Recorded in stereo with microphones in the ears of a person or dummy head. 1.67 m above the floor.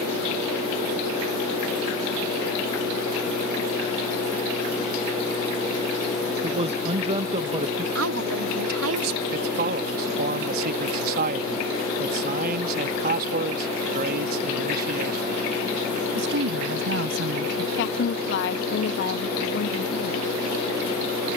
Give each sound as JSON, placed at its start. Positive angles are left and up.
{"t": 6.4, "sound": "a man speaking", "side_deg": -30}
{"t": 8.0, "sound": "a woman speaking", "side_deg": -80}
{"t": 9.3, "sound": "a man speaking", "side_deg": -50}
{"t": 16.1, "sound": "a woman speaking", "side_deg": -65}
{"t": 17.7, "sound": "a woman speaking", "side_deg": 60}